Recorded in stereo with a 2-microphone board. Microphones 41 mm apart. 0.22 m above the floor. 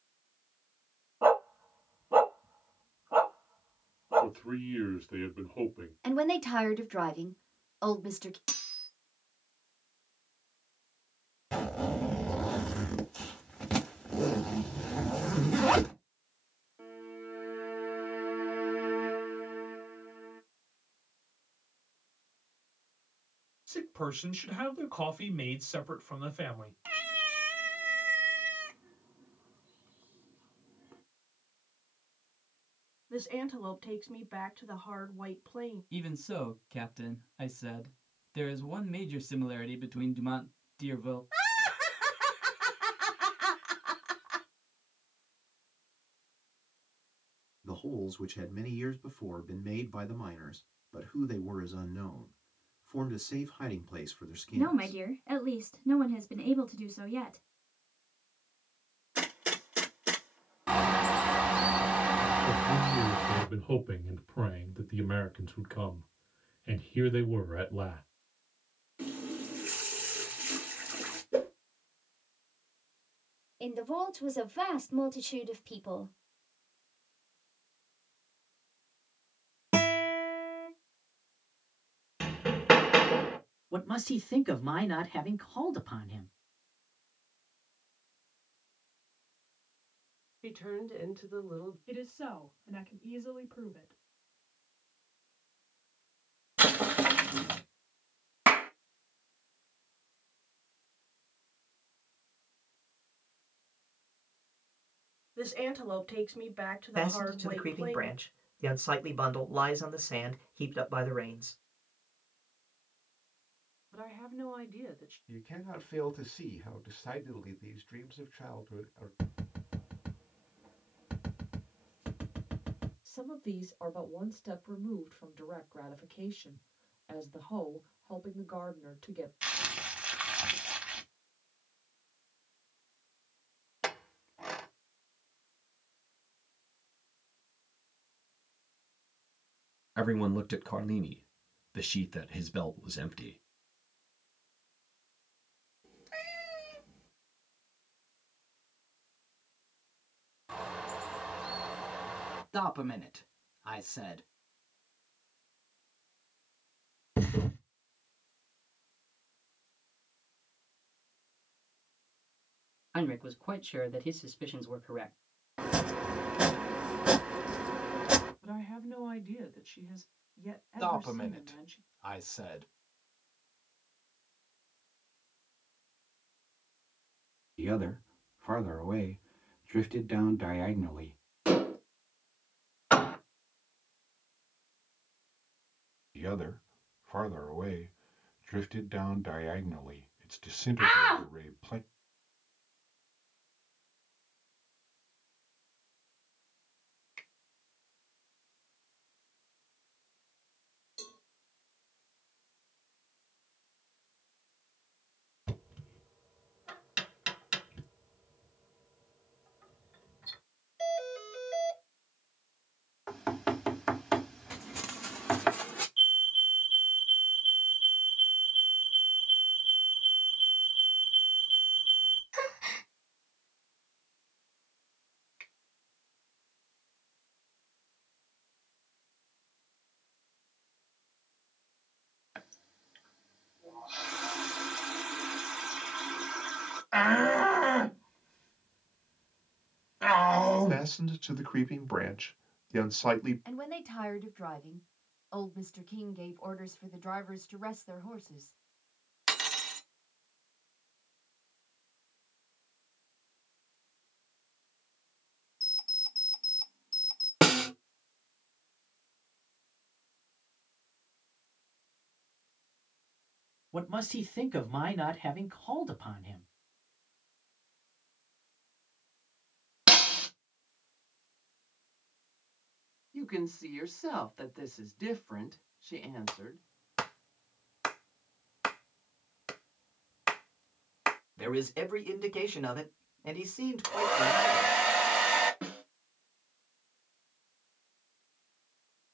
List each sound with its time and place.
1.2 s a dog barking: 65° right (ahead or behind), 1.0 m
4.2 s a man speaking: 20° right (ahead or behind), 1.5 m
6.0 s a woman speaking: 5° right (ahead or behind), 1.0 m
8.5 s cutlery clinking: 5° right (ahead or behind), 1.5 m
11.5 s a zipper: 15° left (ahead or behind), 1.3 m
16.8 s a violin: 45° right (ahead or behind), 0.7 m
23.7 s a man speaking: 30° right (ahead or behind), 2.0 m
26.9 s a cat meowing: 50° right (ahead or behind), 0.6 m
33.1 s a woman speaking: 30° right (ahead or behind), 1.1 m
35.9 s a man speaking: 5° left (ahead or behind), 1.3 m
41.3 s laughter: centre (ahead or behind), 1.4 m
47.6 s a man speaking: 10° right (ahead or behind), 2 m
54.5 s a woman speaking: 55° right (ahead or behind), 1.6 m
59.1 s a gunshot: 35° right (ahead or behind), 1.5 m
60.7 s a bird: 25° right (ahead or behind), 1.2 m
62.5 s a man speaking: 25° right (ahead or behind), 2 m
69.0 s a running tap: 40° right (ahead or behind), 1.5 m
71.3 s a whoosh: 50° right (ahead or behind), 1.6 m
73.6 s a woman speaking: 5° right (ahead or behind), 1.1 m
79.7 s a guitar: 70° right (ahead or behind), 1.6 m
82.2 s hammering: centre (ahead or behind), 1.3 m
83.7 s a man speaking: 10° right (ahead or behind), 2 m
90.4 s a woman speaking: 40° right (ahead or behind), 1.7 m
91.9 s a woman speaking: 10° right (ahead or behind), 2 m
96.6 s an explosion: 50° right (ahead or behind), 0.9 m
98.5 s a clap: 50° right (ahead or behind), 1.4 m
105.4 s a woman speaking: 40° right (ahead or behind), 1.9 m
107.0 s a man speaking: 50° right (ahead or behind), 1.9 m
113.9 s a woman speaking: 50° right (ahead or behind), 1.7 m
115.3 s a man speaking: 25° left (ahead or behind), 1.7 m
119.2 s tapping: 30° right (ahead or behind), 1.7 m
123.0 s a woman speaking: 10° right (ahead or behind), 2.0 m
129.4 s crumpling: 30° right (ahead or behind), 0.7 m
133.8 s a clink: centre (ahead or behind), 0.7 m
140.0 s a man speaking: 5° right (ahead or behind), 1.4 m
145.8 s a cat meowing: 10° right (ahead or behind), 1.4 m
150.5 s a bird: 20° right (ahead or behind), 0.7 m
152.5 s a man speaking: 25° right (ahead or behind), 1.3 m
157.2 s a thud: 60° left (ahead or behind), 1.0 m
162.9 s a man speaking: 25° right (ahead or behind), 1.5 m
165.6 s chopping: 25° right (ahead or behind), 0.6 m
168.4 s a woman speaking: 5° right (ahead or behind), 1.9 m
170.8 s a man speaking: 15° left (ahead or behind), 1.0 m
177.6 s a man speaking: 15° right (ahead or behind), 1.5 m
181.4 s dishes clattering: 35° right (ahead or behind), 1.3 m
182.9 s a door slam: 35° left (ahead or behind), 1.1 m
186.2 s a man speaking: 20° right (ahead or behind), 1.0 m
190.8 s a shout: 15° right (ahead or behind), 1.1 m
197.2 s a finger snap: 25° left (ahead or behind), 1.4 m
201.0 s a cowbell: 10° left (ahead or behind), 1.8 m
205.5 s knocking: 20° right (ahead or behind), 2 m
210.8 s a doorbell: centre (ahead or behind), 1.8 m
213.1 s knocking: 5° left (ahead or behind), 0.6 m
214.5 s footsteps: 10° right (ahead or behind), 0.9 m; by 215.9 s 40° left (ahead or behind), 0.8 m
216.0 s a fire alarm: 5° right (ahead or behind), 1.9 m
222.3 s a gasp: 25° right (ahead or behind), 1.7 m
225.4 s a finger snap: 35° right (ahead or behind), 1.6 m
232.3 s a running tap: 15° right (ahead or behind), 0.7 m
236.9 s a shout: 15° left (ahead or behind), 1.1 m
240.7 s a man speaking: 15° left (ahead or behind), 1.0 m
243.4 s a woman speaking: 25° left (ahead or behind), 1.0 m
249.3 s cutlery clinking: 5° right (ahead or behind), 0.6 m
255.6 s an alarm clock: 20° left (ahead or behind), 0.6 m
257.4 s a snare drum: centre (ahead or behind), 0.5 m
263.7 s a man speaking: 40° right (ahead or behind), 2 m
269.9 s breaking glass: 25° right (ahead or behind), 1.3 m
273.1 s a woman speaking: 10° right (ahead or behind), 1.6 m
276.3 s a clap: 15° left (ahead or behind), 1.0 m
281.4 s a man speaking: 40° right (ahead or behind), 2 m
283.8 s a hair dryer: 20° right (ahead or behind), 1.7 m
285.6 s a snare drum: 35° right (ahead or behind), 1.2 m